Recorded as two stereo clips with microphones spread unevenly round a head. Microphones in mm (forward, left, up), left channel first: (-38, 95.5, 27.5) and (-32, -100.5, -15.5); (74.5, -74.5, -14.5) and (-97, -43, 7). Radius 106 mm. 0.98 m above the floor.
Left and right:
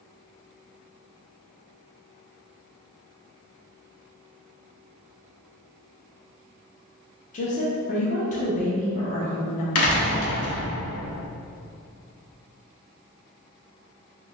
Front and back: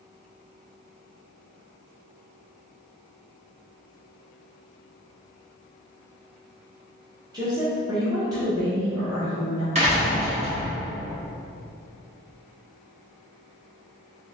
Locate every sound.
7.3 s a woman speaking: 115° left, 0.7 m
9.8 s a door slam: 105° left, 0.7 m